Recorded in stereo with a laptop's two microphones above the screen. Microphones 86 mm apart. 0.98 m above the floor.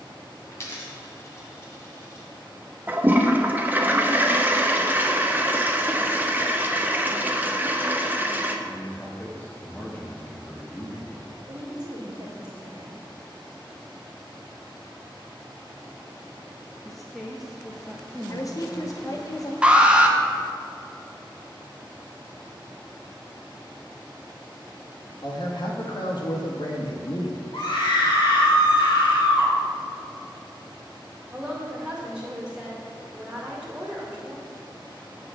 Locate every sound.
0.5 s a dropped coin: 35° left (ahead or behind), 2.0 m
2.9 s a toilet flushing: 20° right (ahead or behind), 0.7 m
8.7 s a man speaking: 20° left (ahead or behind), 0.8 m
11.5 s a woman speaking: 65° right (ahead or behind), 2 m
16.9 s a woman speaking: centre (ahead or behind), 0.7 m
18.3 s a woman speaking: 40° left (ahead or behind), 0.7 m
19.6 s an alarm: 10° right (ahead or behind), 0.7 m
25.2 s a man speaking: 55° left (ahead or behind), 1.4 m
27.5 s a scream: 65° left (ahead or behind), 1.9 m
31.3 s a woman speaking: 10° right (ahead or behind), 2.5 m